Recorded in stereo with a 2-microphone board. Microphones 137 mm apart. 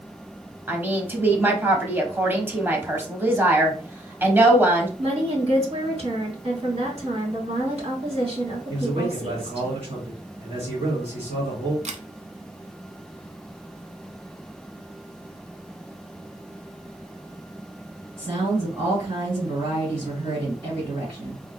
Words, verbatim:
I mean, to leave my property according to my personal desire, and no one. Money and goods were returned, and from that time the violent opposition of the people ceased. He was awakened by the call of a trumpet, and as he rose, he saw the whole. Sounds of all kinds and varieties were heard in every direction.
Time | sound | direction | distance
0.7 | a woman speaking | 15° right (ahead or behind) | 1.1 m
5.0 | a woman speaking | 50° right (ahead or behind) | 2 m
8.7 | a man speaking | 45° right (ahead or behind) | 2.5 m
11.8 | a camera shutter | 60° right (ahead or behind) | 0.6 m
18.2 | a woman speaking | 40° right (ahead or behind) | 3 m